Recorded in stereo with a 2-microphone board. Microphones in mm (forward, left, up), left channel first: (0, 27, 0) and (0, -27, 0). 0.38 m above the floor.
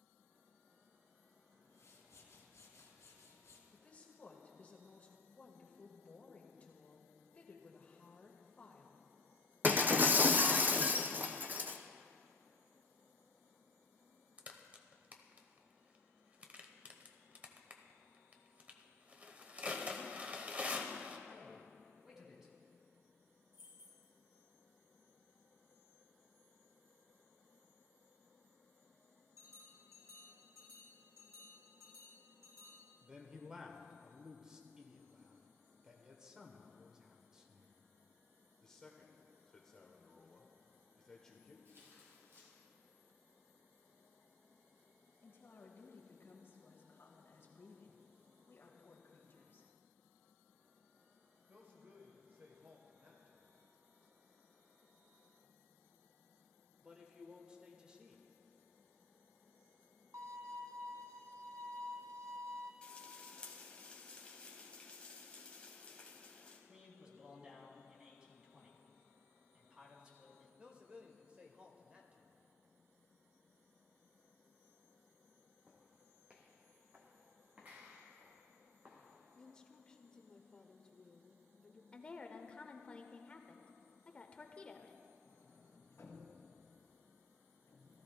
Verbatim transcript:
This foot is a most wonderful boring tool, fitted with a hard file. Wait a bit. Then he laughed, a loose idiot laugh, that yet somehow was half a sneer. The second, said Savonarola, is that you, Kip? Until our duty becomes to as common as breathing, we are poor creatures. Those good say halt that time. But if you won't stay to see, was blown down in eighteen twenty, and pilots would... No civilian could say halt in that time. The instructions in my father's will... And there an uncommon funny thing happened. I got torpedoed.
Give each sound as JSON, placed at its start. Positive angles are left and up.
{"t": 1.5, "sound": "a whoosh", "side_deg": 70, "distance_m": 3.5}
{"t": 3.7, "sound": "a woman speaking", "side_deg": 25, "distance_m": 1.2}
{"t": 9.6, "sound": "breaking glass", "side_deg": -35, "distance_m": 0.9}
{"t": 14.4, "sound": "a crack", "side_deg": -30, "distance_m": 1.0}
{"t": 21.3, "sound": "a man speaking", "side_deg": -10, "distance_m": 4.0}
{"t": 23.5, "sound": "keys jangling", "side_deg": -55, "distance_m": 3.0}
{"t": 29.4, "sound": "a bell", "side_deg": -75, "distance_m": 4.5}
{"t": 33.0, "sound": "a man speaking", "side_deg": -15, "distance_m": 1.2}
{"t": 38.6, "sound": "a man speaking", "side_deg": 10, "distance_m": 1.2}
{"t": 41.6, "sound": "tearing paper", "side_deg": -55, "distance_m": 4.5}
{"t": 45.2, "sound": "a woman speaking", "side_deg": 50, "distance_m": 2.0}
{"t": 51.5, "sound": "a man speaking", "side_deg": -45, "distance_m": 1.5}
{"t": 56.8, "sound": "a man speaking", "side_deg": -20, "distance_m": 1.0}
{"t": 60.1, "sound": "a violin", "side_deg": -85, "distance_m": 1.0}
{"t": 62.8, "sound": "frying", "side_deg": 20, "distance_m": 1.8}
{"t": 66.7, "sound": "a man speaking", "side_deg": -20, "distance_m": 3.0}
{"t": 70.6, "sound": "a man speaking", "side_deg": -25, "distance_m": 1.0}
{"t": 75.7, "sound": "footsteps", "side_deg": -20, "distance_m": 1.1}
{"t": 79.3, "sound": "a woman speaking", "side_deg": 15, "distance_m": 0.8}
{"t": 81.9, "sound": "a woman speaking", "side_deg": 20, "distance_m": 0.8}
{"t": 85.2, "sound": "a sliding door", "side_deg": 60, "distance_m": 2.5}